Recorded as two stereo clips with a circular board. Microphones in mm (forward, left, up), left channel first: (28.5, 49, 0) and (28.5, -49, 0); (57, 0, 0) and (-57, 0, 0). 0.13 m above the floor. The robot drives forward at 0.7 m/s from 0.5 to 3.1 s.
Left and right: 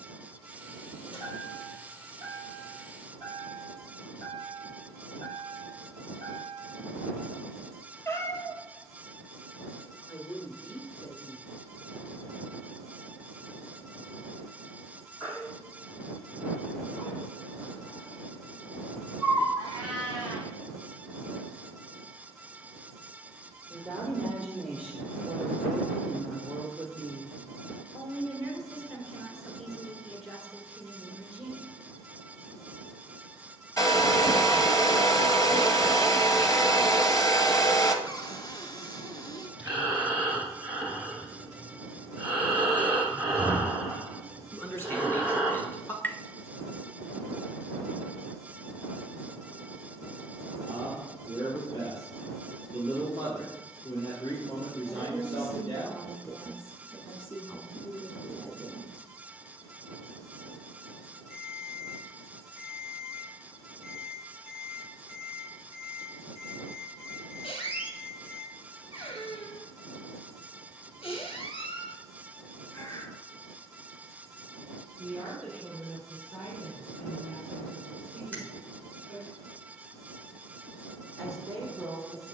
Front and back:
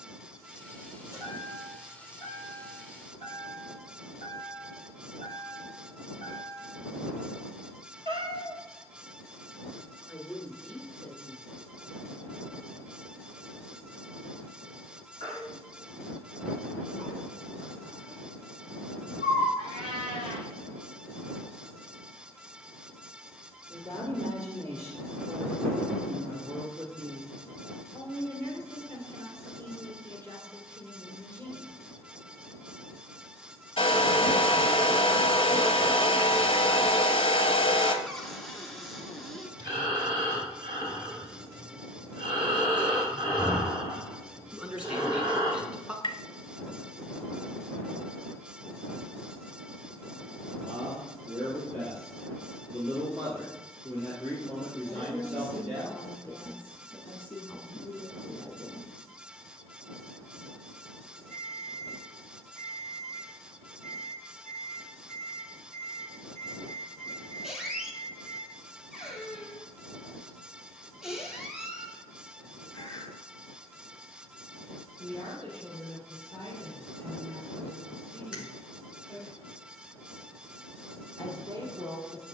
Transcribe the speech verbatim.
I wouldn't eat kittens. Without imagination, what a boring thing our world would be. Only your nervous system cannot so easily be adjusted to a new regime. We are the children of Poseidon and the masters of the sea. As they grow,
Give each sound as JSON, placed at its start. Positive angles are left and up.
{"t": 1.1, "sound": "a chime", "azimuth_deg": 120, "distance_m": 3.0}
{"t": 8.1, "sound": "a cat meowing", "azimuth_deg": 145, "distance_m": 1.2}
{"t": 10.0, "sound": "a woman speaking", "azimuth_deg": 75, "distance_m": 1.5}
{"t": 15.2, "sound": "a baby crying", "azimuth_deg": 170, "distance_m": 3.5}
{"t": 19.6, "sound": "a cat meowing", "azimuth_deg": 140, "distance_m": 3.0}
{"t": 23.7, "sound": "a woman speaking", "azimuth_deg": 175, "distance_m": 2.5}
{"t": 27.9, "sound": "a woman speaking", "azimuth_deg": 180, "distance_m": 2.0}
{"t": 33.8, "sound": "a hair dryer", "azimuth_deg": 35, "distance_m": 0.8}
{"t": 38.0, "sound": "a cupboard door", "azimuth_deg": 85, "distance_m": 0.8}
{"t": 39.6, "sound": "breathing", "azimuth_deg": -160, "distance_m": 2.0}
{"t": 44.5, "sound": "a man speaking", "azimuth_deg": 110, "distance_m": 1.3}
{"t": 46.0, "sound": "tapping", "azimuth_deg": 20, "distance_m": 0.5}
{"t": 50.6, "sound": "a man speaking", "azimuth_deg": 125, "distance_m": 2.5}
{"t": 54.9, "sound": "a woman speaking", "azimuth_deg": 45, "distance_m": 1.7}
{"t": 61.3, "sound": "a ringtone", "azimuth_deg": 135, "distance_m": 3.5}
{"t": 67.4, "sound": "a squeak", "azimuth_deg": 95, "distance_m": 1.3}
{"t": 72.7, "sound": "a bird", "azimuth_deg": 50, "distance_m": 1.3}
{"t": 75.0, "sound": "a woman speaking", "azimuth_deg": -170, "distance_m": 2.5}
{"t": 78.3, "sound": "a finger snap", "azimuth_deg": 110, "distance_m": 1.2}
{"t": 81.2, "sound": "a woman speaking", "azimuth_deg": 175, "distance_m": 1.7}